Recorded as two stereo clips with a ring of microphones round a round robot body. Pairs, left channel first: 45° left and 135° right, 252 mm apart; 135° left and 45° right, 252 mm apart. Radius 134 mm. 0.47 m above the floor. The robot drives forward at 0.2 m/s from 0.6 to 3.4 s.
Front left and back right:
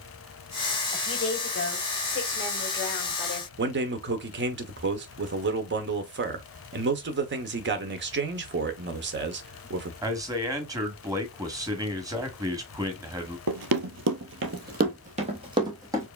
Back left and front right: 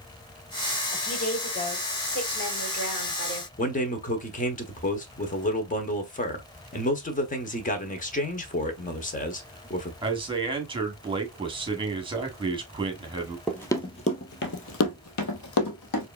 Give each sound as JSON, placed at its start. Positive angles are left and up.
{"t": 0.9, "sound": "a woman speaking", "azimuth_deg": 80, "distance_m": 2.5}
{"t": 3.6, "sound": "a man speaking", "azimuth_deg": -170, "distance_m": 1.1}
{"t": 10.0, "sound": "a man speaking", "azimuth_deg": -80, "distance_m": 1.4}
{"t": 13.5, "sound": "running footsteps", "azimuth_deg": -140, "distance_m": 0.9}